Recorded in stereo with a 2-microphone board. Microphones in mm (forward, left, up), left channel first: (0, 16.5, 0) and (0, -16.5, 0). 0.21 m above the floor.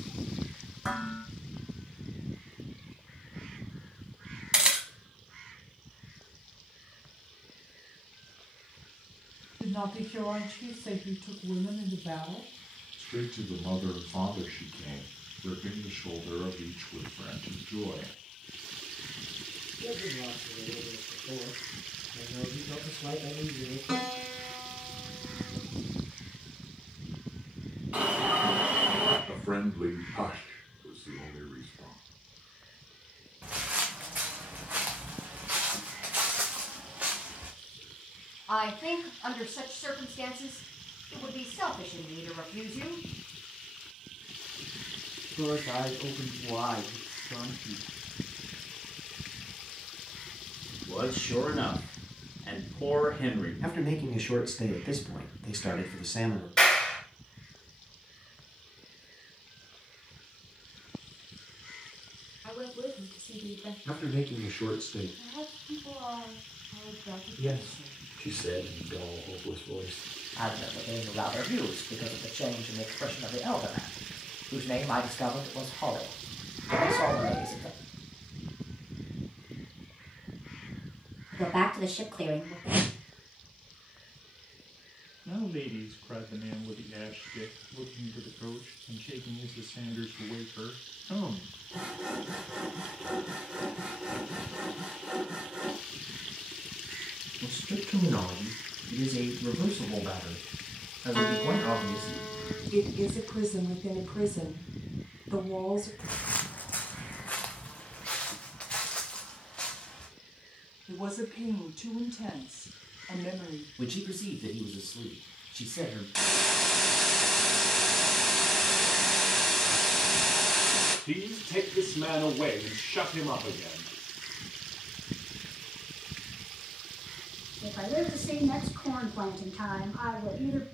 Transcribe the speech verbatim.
Did not the Huron chief say he took women into battle? Straight to the mother and father she came, gripping the shoulder of each with frantic joy. He had been lost in the wilderness before, and though he felt a slight uneasiness, a friendly hush was the only response. I think, under such circumstances, it would be selfish in me to refuse you. Dora's eyes opened wide with astonishment. Was sure enough, and poor Henry. After making a short stay at this point, they started for the salmon room. I went with him to see the adventure. After making a short stay. Perhaps people are, are attracted to Yes, she said in a dull, hopeless voice. I've never been rather amused because of the change in the expression of the elder man, whose name I discovered was Holly. I saw the ladies of them. Go back to the ship clearing. Now, ladies, cried the man with the ash stick, looking into the coach and shaking Missus Sanders to wake her. Come. In strict terminology, it is a reversible battery, as will be quite obvious. It is a prison within a prison. The walls... It was a pain too intense, a memory. When she perceived that he was asleep, she set her... Please take this man away and shut him up again. If I live to see next corn planting time, I will either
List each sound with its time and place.
0.8 s dishes clattering: 15° right (ahead or behind), 1.4 m
4.5 s a camera shutter: 25° right (ahead or behind), 1.0 m
9.6 s a woman speaking: centre (ahead or behind), 1.2 m
13.0 s a man speaking: 25° right (ahead or behind), 1.7 m
19.8 s a man speaking: 40° right (ahead or behind), 2.5 m
23.9 s a piano: 15° right (ahead or behind), 0.8 m
27.9 s an alarm: 55° right (ahead or behind), 1.2 m
29.3 s a man speaking: 65° right (ahead or behind), 2.5 m
33.4 s footsteps: 40° right (ahead or behind), 1.1 m; by 37.5 s 60° right (ahead or behind), 2 m
38.5 s a woman speaking: 25° left (ahead or behind), 1.1 m
45.4 s a man speaking: 20° left (ahead or behind), 1.5 m
50.7 s a man speaking: 40° left (ahead or behind), 1.5 m
53.6 s a man speaking: 10° left (ahead or behind), 1.0 m
56.6 s a clap: 20° left (ahead or behind), 2.5 m
62.4 s a woman speaking: 40° left (ahead or behind), 1.4 m
63.9 s a man speaking: 25° left (ahead or behind), 2.5 m
65.2 s a woman speaking: 45° right (ahead or behind), 1.4 m
67.4 s a man speaking: 20° left (ahead or behind), 2 m
70.4 s a man speaking: 20° left (ahead or behind), 1.1 m
76.7 s a squeak: 60° right (ahead or behind), 1.4 m
81.3 s a woman speaking: 20° right (ahead or behind), 1.6 m
82.6 s a whoosh: 65° right (ahead or behind), 0.7 m
85.2 s a man speaking: 15° right (ahead or behind), 1.3 m
91.7 s sawing: 35° right (ahead or behind), 1.3 m
97.4 s a man speaking: 55° right (ahead or behind), 3 m
101.2 s a piano: 25° left (ahead or behind), 1.2 m
102.7 s a woman speaking: 25° right (ahead or behind), 1.8 m
106.0 s footsteps: 45° left (ahead or behind), 0.5 m; by 110.1 s 30° left (ahead or behind), 1.9 m
110.9 s a woman speaking: 20° right (ahead or behind), 1.0 m
113.8 s a man speaking: 15° left (ahead or behind), 1.0 m
116.2 s a hiss: 5° left (ahead or behind), 0.8 m
121.1 s a man speaking: 5° right (ahead or behind), 1.7 m
127.6 s a woman speaking: 35° right (ahead or behind), 1.9 m